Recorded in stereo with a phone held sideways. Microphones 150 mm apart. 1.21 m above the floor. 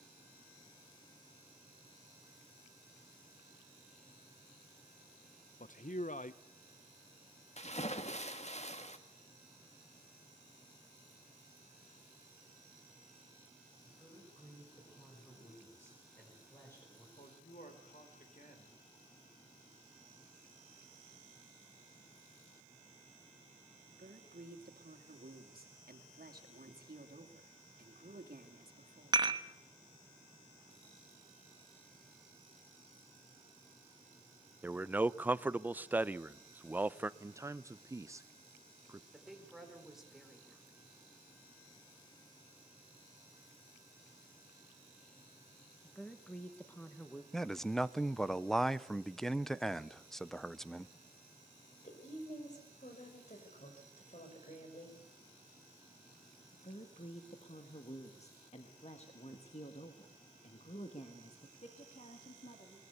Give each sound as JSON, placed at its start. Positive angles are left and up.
{"t": 5.6, "sound": "a man speaking", "side_deg": 55, "distance_m": 0.5}
{"t": 7.6, "sound": "a splash", "side_deg": 45, "distance_m": 1.3}
{"t": 13.8, "sound": "a woman speaking", "side_deg": 15, "distance_m": 6.0}
{"t": 17.2, "sound": "a man speaking", "side_deg": 60, "distance_m": 4.0}
{"t": 23.9, "sound": "a woman speaking", "side_deg": -85, "distance_m": 2.5}
{"t": 29.1, "sound": "dishes clattering", "side_deg": -30, "distance_m": 1.2}
{"t": 34.6, "sound": "a man speaking", "side_deg": -10, "distance_m": 0.5}
{"t": 37.2, "sound": "a man speaking", "side_deg": -20, "distance_m": 0.6}
{"t": 39.1, "sound": "a woman speaking", "side_deg": 0, "distance_m": 4.0}
{"t": 45.8, "sound": "a woman speaking", "side_deg": 10, "distance_m": 1.2}
{"t": 47.3, "sound": "a man speaking", "side_deg": 5, "distance_m": 0.7}
{"t": 51.7, "sound": "a woman speaking", "side_deg": 50, "distance_m": 5.0}
{"t": 56.5, "sound": "a woman speaking", "side_deg": 45, "distance_m": 1.5}
{"t": 61.6, "sound": "a woman speaking", "side_deg": 50, "distance_m": 2.5}